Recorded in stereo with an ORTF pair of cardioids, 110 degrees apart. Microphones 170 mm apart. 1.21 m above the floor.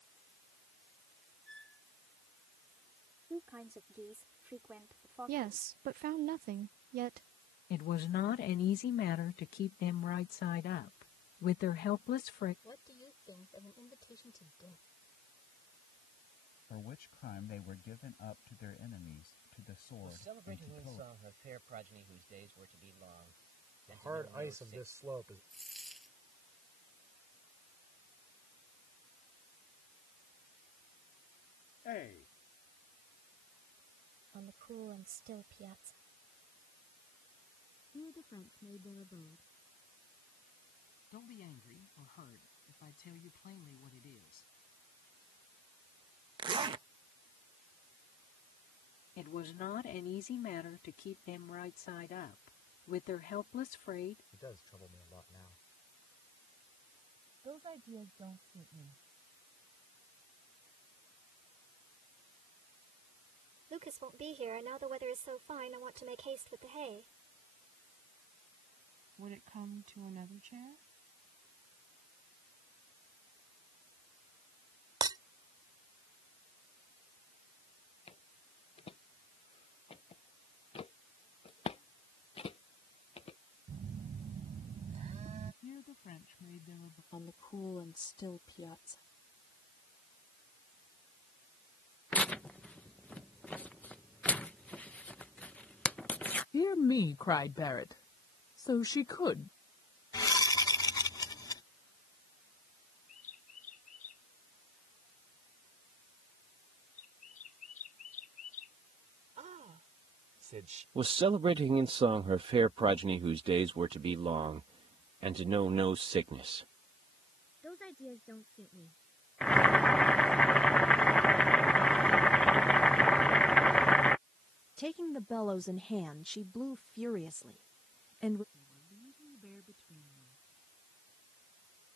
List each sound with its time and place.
1.5 s a squeak: 5° left
3.3 s a woman speaking: 10° right
5.3 s a woman speaking: 65° right
7.7 s a woman speaking: 65° left
12.6 s a woman speaking: 20° left
16.7 s a man speaking: 60° left
20.0 s a man speaking: 50° right
23.9 s a man speaking: 15° right
25.5 s a dropped coin: straight ahead
31.9 s a man speaking: 65° left
34.3 s a woman speaking: 65° right
37.9 s a woman speaking: 25° left
41.1 s a man speaking: 60° left
46.4 s a zipper: 30° right
49.2 s a woman speaking: 60° left
54.3 s a man speaking: 20° left
57.4 s a woman speaking: 35° right
63.7 s a woman speaking: 40° right
69.2 s a woman speaking: 50° right
75.0 s breaking glass: 25° right
78.1 s footsteps: 35° left
83.7 s a phone buzzing: 40° right
85.6 s a woman speaking: 50° left
87.1 s a woman speaking: 25° left
92.1 s tearing paper: 10° left
96.5 s a woman speaking: 20° left
100.1 s a whoosh: 20° left
103.1 s a bird: 50° left
109.4 s a man speaking: 45° right
111.0 s a man speaking: 30° right
117.6 s a woman speaking: 5° left
119.4 s boiling: 5° left
124.8 s a woman speaking: 5° left
128.5 s a woman speaking: 5° right